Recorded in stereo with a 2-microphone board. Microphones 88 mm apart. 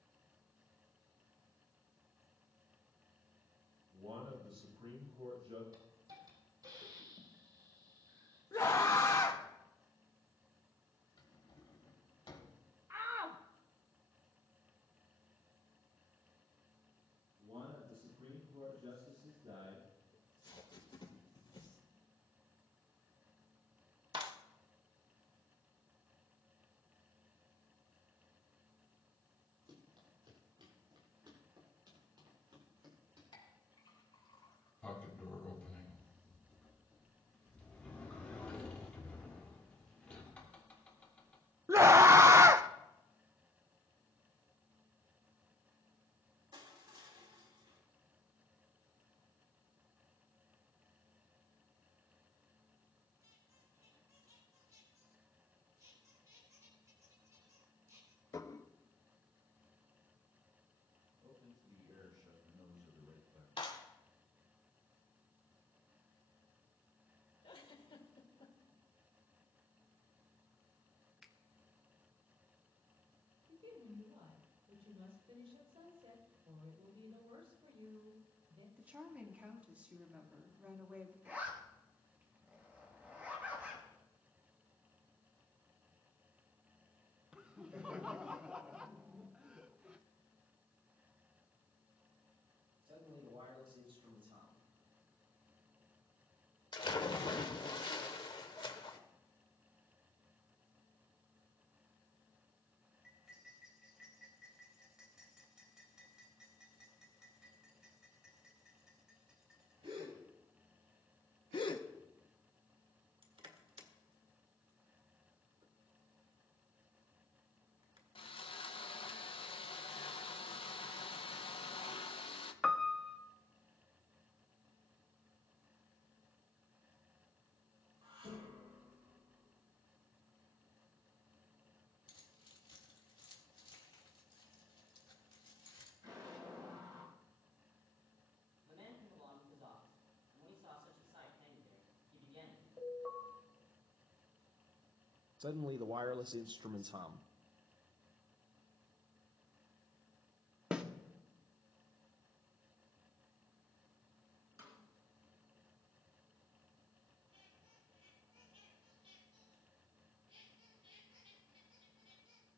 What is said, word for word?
One of the Supreme Court judges. One of the Supreme Court justices died. Pocket door opening. Open to the air, shut the nose of the right back. Forgive me, why? But you must finish at sunset, or it will be the worse for you. Then the charming countess, you remember, ran away with... Suddenly, the wireless instruments hum. Suddenly, the wireless instruments hum.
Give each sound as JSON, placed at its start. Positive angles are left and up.
{"t": 3.9, "sound": "a man speaking", "side_deg": -80, "distance_m": 6.0}
{"t": 5.7, "sound": "a hiss", "side_deg": -45, "distance_m": 5.5}
{"t": 8.5, "sound": "a scream", "side_deg": 35, "distance_m": 1.6}
{"t": 11.2, "sound": "a drawer", "side_deg": 55, "distance_m": 2.5}
{"t": 12.9, "sound": "a shout", "side_deg": -30, "distance_m": 0.7}
{"t": 17.4, "sound": "a man speaking", "side_deg": -75, "distance_m": 8.0}
{"t": 20.1, "sound": "tape being pulled", "side_deg": 60, "distance_m": 4.0}
{"t": 24.1, "sound": "a clap", "side_deg": -65, "distance_m": 1.1}
{"t": 29.7, "sound": "running footsteps", "side_deg": -60, "distance_m": 7.0}
{"t": 33.3, "sound": "a clink", "side_deg": 60, "distance_m": 3.5}
{"t": 34.8, "sound": "a sliding door", "side_deg": 15, "distance_m": 3.0}
{"t": 41.7, "sound": "a scream", "side_deg": -30, "distance_m": 0.5}
{"t": 46.5, "sound": "crushing", "side_deg": -60, "distance_m": 2.5}
{"t": 53.2, "sound": "a squeak", "side_deg": -35, "distance_m": 9.0}
{"t": 58.3, "sound": "dishes clattering", "side_deg": 35, "distance_m": 0.8}
{"t": 61.2, "sound": "a man speaking", "side_deg": -50, "distance_m": 7.5}
{"t": 63.6, "sound": "a clap", "side_deg": 80, "distance_m": 2.5}
{"t": 67.4, "sound": "a giggle", "side_deg": 75, "distance_m": 2.0}
{"t": 71.2, "sound": "a finger snap", "side_deg": -5, "distance_m": 1.0}
{"t": 73.5, "sound": "a woman speaking", "side_deg": -85, "distance_m": 4.5}
{"t": 78.8, "sound": "a woman speaking", "side_deg": -15, "distance_m": 2.0}
{"t": 81.2, "sound": "a zipper", "side_deg": -15, "distance_m": 4.0}
{"t": 87.3, "sound": "laughter", "side_deg": -10, "distance_m": 0.6}
{"t": 92.8, "sound": "a man speaking", "side_deg": -75, "distance_m": 7.0}
{"t": 96.7, "sound": "a splash", "side_deg": 60, "distance_m": 1.3}
{"t": 103.0, "sound": "cutlery clinking", "side_deg": -10, "distance_m": 4.0}
{"t": 109.8, "sound": "a gasp", "side_deg": -75, "distance_m": 5.0}
{"t": 111.5, "sound": "a gasp", "side_deg": 60, "distance_m": 1.0}
{"t": 113.2, "sound": "crushing", "side_deg": -70, "distance_m": 1.6}
{"t": 118.2, "sound": "sawing", "side_deg": 75, "distance_m": 0.7}
{"t": 122.6, "sound": "a piano", "side_deg": 0, "distance_m": 0.8}
{"t": 128.0, "sound": "dishes clattering", "side_deg": -70, "distance_m": 7.0}
{"t": 132.1, "sound": "keys jangling", "side_deg": 60, "distance_m": 2.5}
{"t": 136.0, "sound": "an explosion", "side_deg": -50, "distance_m": 5.5}
{"t": 138.7, "sound": "a man speaking", "side_deg": -80, "distance_m": 7.5}
{"t": 142.8, "sound": "an alarm", "side_deg": -10, "distance_m": 3.5}
{"t": 145.4, "sound": "a man speaking", "side_deg": -55, "distance_m": 0.5}
{"t": 150.7, "sound": "a snare drum", "side_deg": -10, "distance_m": 1.1}
{"t": 154.6, "sound": "a snare drum", "side_deg": -35, "distance_m": 4.5}
{"t": 157.3, "sound": "a squeak", "side_deg": -80, "distance_m": 8.0}